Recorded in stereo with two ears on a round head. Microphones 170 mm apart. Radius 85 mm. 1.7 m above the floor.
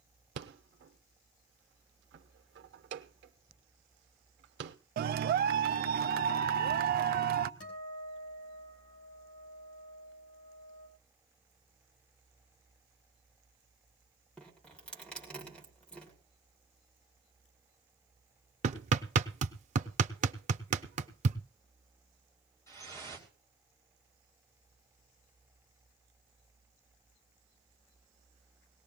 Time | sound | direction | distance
0.3 | a rattle | 60° right (ahead or behind) | 0.7 m
5.0 | a clap | 50° right (ahead or behind) | 0.5 m
7.6 | a guitar | 65° left (ahead or behind) | 4.5 m
14.4 | dripping | 5° left (ahead or behind) | 2 m
18.6 | hammering | 40° right (ahead or behind) | 0.6 m
22.7 | dripping | 15° left (ahead or behind) | 3.5 m